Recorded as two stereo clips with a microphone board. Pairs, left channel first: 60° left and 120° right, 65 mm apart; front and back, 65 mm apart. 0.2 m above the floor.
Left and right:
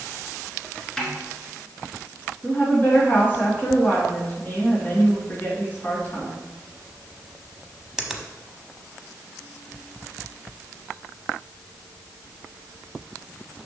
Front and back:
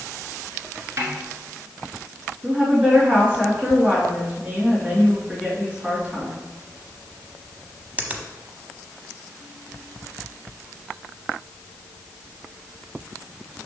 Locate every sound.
1.0 s a snare drum: 145° left, 1.4 m
2.4 s a woman speaking: 115° left, 1.8 m
8.0 s a finger snap: 175° left, 0.8 m